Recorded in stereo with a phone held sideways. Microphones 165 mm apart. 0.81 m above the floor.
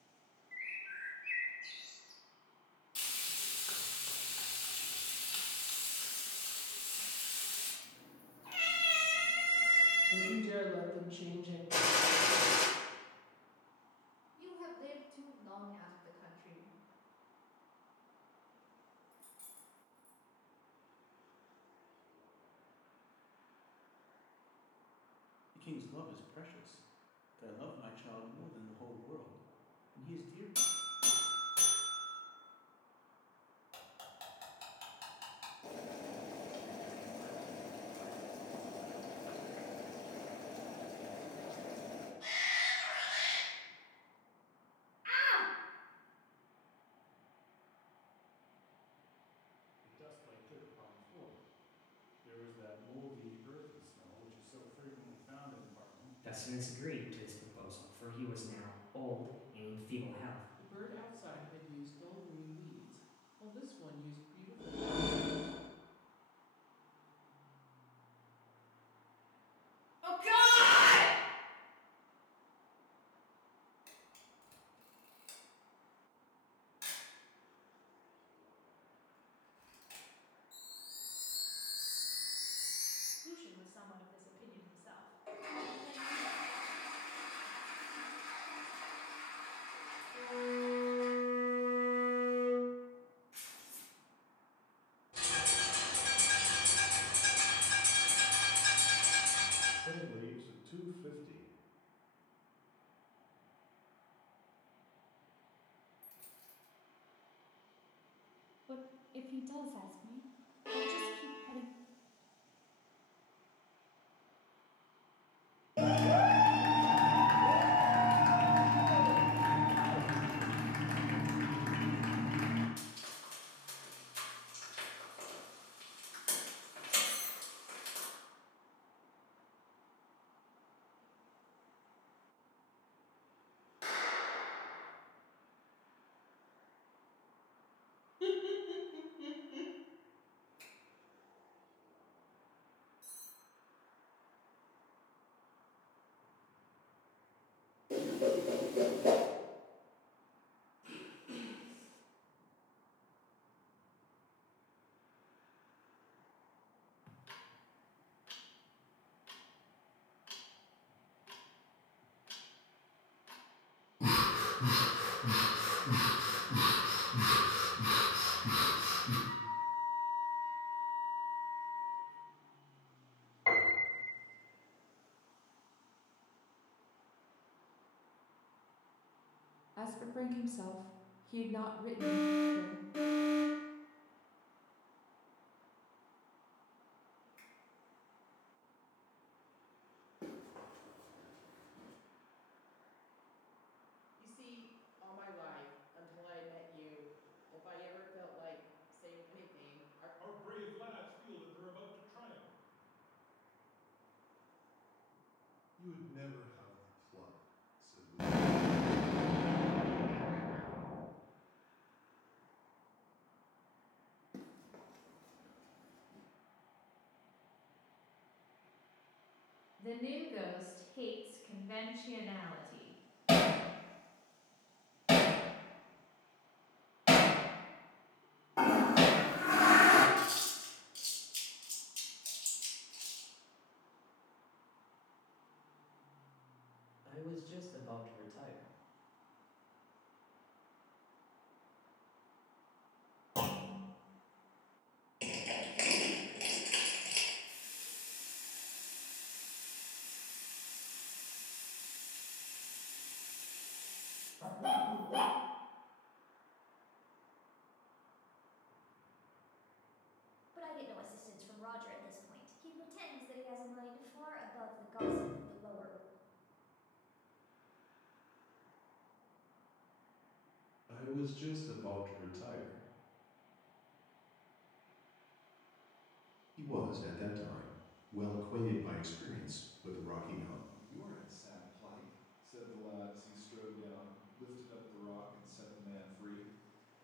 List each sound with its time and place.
0.5 s a bird: 5° right (ahead or behind), 0.6 m
3.0 s frying: 30° left (ahead or behind), 1.0 m
7.8 s a cat meowing: 35° left (ahead or behind), 0.9 m
10.1 s a woman speaking: 35° right (ahead or behind), 1.1 m
11.7 s a gunshot: 50° left (ahead or behind), 0.7 m
14.4 s a woman speaking: 65° right (ahead or behind), 1.2 m
19.1 s keys jangling: 65° right (ahead or behind), 1.0 m
25.6 s a man speaking: 40° left (ahead or behind), 0.7 m
30.6 s a buzzer: 35° left (ahead or behind), 1.4 m
33.7 s cutlery clinking: 75° right (ahead or behind), 1.0 m
35.6 s boiling: 25° left (ahead or behind), 0.7 m
42.2 s a shout: 5° left (ahead or behind), 1.5 m
45.0 s a shout: 60° right (ahead or behind), 0.6 m
49.8 s a man speaking: 5° left (ahead or behind), 0.9 m
56.2 s a man speaking: 40° left (ahead or behind), 1.4 m
60.6 s a woman speaking: 30° left (ahead or behind), 1.1 m
64.6 s a whoosh: 55° right (ahead or behind), 1.3 m
70.0 s a shout: 35° right (ahead or behind), 1.2 m
73.9 s a camera shutter: 75° right (ahead or behind), 1.4 m
80.5 s a chime: 55° left (ahead or behind), 1.3 m
83.2 s a woman speaking: 10° left (ahead or behind), 1.2 m
85.3 s a toilet flushing: centre (ahead or behind), 1.7 m
90.1 s a flute: 30° right (ahead or behind), 1.2 m
93.3 s tearing paper: 40° right (ahead or behind), 0.7 m
95.1 s a bird: 55° right (ahead or behind), 1.6 m
99.8 s a man speaking: 30° right (ahead or behind), 0.7 m
106.0 s a dropped coin: 80° left, 1.2 m
108.7 s a woman speaking: 35° right (ahead or behind), 0.5 m
110.7 s a violin: 15° right (ahead or behind), 1.0 m
115.8 s a clap: 55° right (ahead or behind), 0.5 m
122.8 s frying: 55° right (ahead or behind), 2.0 m
127.0 s cutlery clinking: 70° right (ahead or behind), 0.7 m
133.8 s a clap: 35° left (ahead or behind), 1.2 m
138.2 s laughter: 40° left (ahead or behind), 1.5 m
140.6 s a finger snap: 30° right (ahead or behind), 1.9 m
143.0 s cutlery clinking: 70° right (ahead or behind), 1.7 m
147.9 s a whoosh: 60° right (ahead or behind), 0.7 m
150.8 s throat clearing: 50° right (ahead or behind), 0.6 m
157.1 s ticking: 10° left (ahead or behind), 0.6 m
164.0 s breathing: 50° left (ahead or behind), 2.0 m
169.3 s a flute: 55° left (ahead or behind), 0.7 m
173.5 s a piano: 25° left (ahead or behind), 1.2 m
179.8 s a woman speaking: 20° left (ahead or behind), 0.6 m
182.0 s an alarm: 10° left (ahead or behind), 1.7 m
187.4 s a finger snap: 60° right (ahead or behind), 1.3 m
190.2 s running footsteps: 25° right (ahead or behind), 1.8 m; by 191.9 s 30° right (ahead or behind), 3 m
194.2 s a woman speaking: 45° left (ahead or behind), 1.1 m
200.2 s a man speaking: 15° right (ahead or behind), 1.9 m
205.8 s a man speaking: 15° right (ahead or behind), 0.9 m
208.2 s an explosion: 5° right (ahead or behind), 0.7 m
214.3 s running footsteps: 20° right (ahead or behind), 0.8 m; by 216.3 s 25° left (ahead or behind), 1.1 m
219.8 s a woman speaking: 15° left (ahead or behind), 0.9 m
223.3 s hammering: 45° left (ahead or behind), 1.9 m
228.6 s a toilet flushing: 20° left (ahead or behind), 0.6 m
230.2 s chewing: 60° right (ahead or behind), 1.5 m
237.1 s a man speaking: 20° left (ahead or behind), 1.3 m
243.3 s a clunk: 20° right (ahead or behind), 0.6 m
245.2 s crushing: 55° right (ahead or behind), 1.0 m
247.4 s a running tap: 55° left (ahead or behind), 0.5 m
254.4 s a dog barking: 5° left (ahead or behind), 1.2 m
260.6 s a woman speaking: 5° left (ahead or behind), 0.7 m
265.0 s a piano: 50° left (ahead or behind), 1.7 m
270.9 s a man speaking: 15° left (ahead or behind), 1.2 m
276.6 s a man speaking: 65° right (ahead or behind), 1.6 m
280.7 s a man speaking: 35° left (ahead or behind), 1.3 m